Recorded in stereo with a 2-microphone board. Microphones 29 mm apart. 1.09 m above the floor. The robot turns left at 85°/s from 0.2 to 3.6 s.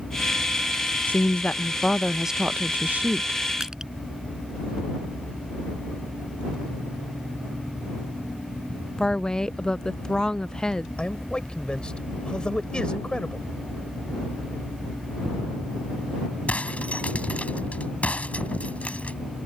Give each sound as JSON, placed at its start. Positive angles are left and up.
{"t": 1.1, "sound": "a woman speaking", "azimuth_deg": 85}
{"t": 3.6, "sound": "crushing", "side_deg": -20}
{"t": 9.0, "sound": "a woman speaking", "side_deg": 25}
{"t": 11.0, "sound": "a man speaking", "side_deg": 35}
{"t": 16.5, "sound": "breaking glass", "side_deg": 60}